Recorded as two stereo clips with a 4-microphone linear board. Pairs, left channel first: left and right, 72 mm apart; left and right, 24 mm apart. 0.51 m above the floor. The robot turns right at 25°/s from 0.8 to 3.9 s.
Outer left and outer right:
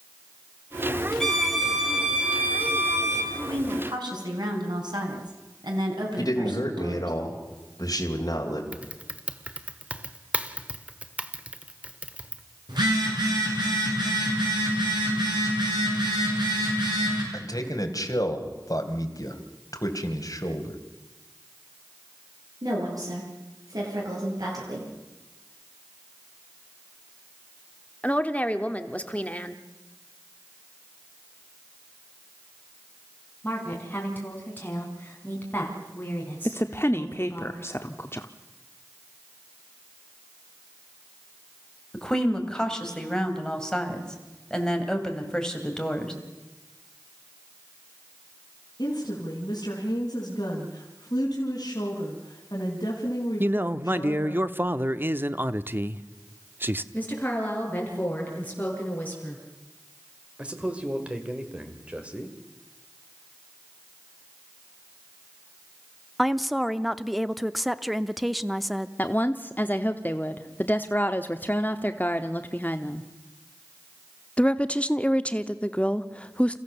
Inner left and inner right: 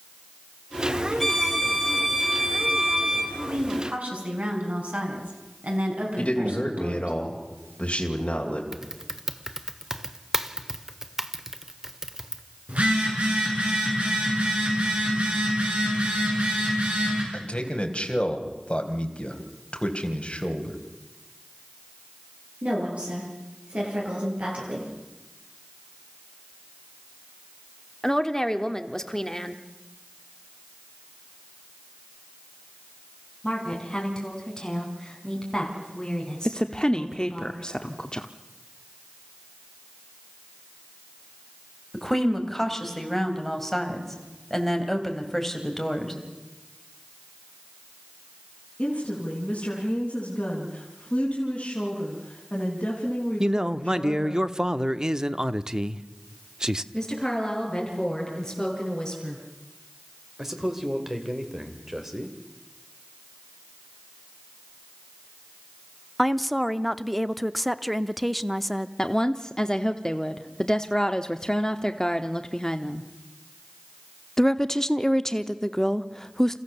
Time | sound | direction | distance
1.2 | a violin | 170° left | 3.5 m
3.3 | a woman speaking | 65° right (ahead or behind) | 5 m
6.2 | a man speaking | 60° left (ahead or behind) | 3 m
8.7 | typing on a keyboard | 20° right (ahead or behind) | 1.1 m
12.7 | a phone buzzing | 80° right | 8 m
17.3 | a man speaking | 55° left (ahead or behind) | 3 m
22.6 | a woman speaking | 55° right (ahead or behind) | 9 m
28.0 | a woman speaking | 20° left (ahead or behind) | 1.4 m
33.4 | a woman speaking | 25° left (ahead or behind) | 4 m
36.5 | a woman speaking | 35° left (ahead or behind) | 0.9 m
41.9 | a woman speaking | 10° left (ahead or behind) | 3 m
48.8 | a woman speaking | 60° left (ahead or behind) | 4 m
53.4 | a man speaking | 30° right (ahead or behind) | 0.7 m
56.9 | a woman speaking | 25° left (ahead or behind) | 7 m
60.4 | a man speaking | 15° right (ahead or behind) | 2.5 m
66.2 | a woman speaking | centre (ahead or behind) | 0.7 m
69.0 | a woman speaking | 25° left (ahead or behind) | 0.8 m
74.4 | a woman speaking | 15° left (ahead or behind) | 0.8 m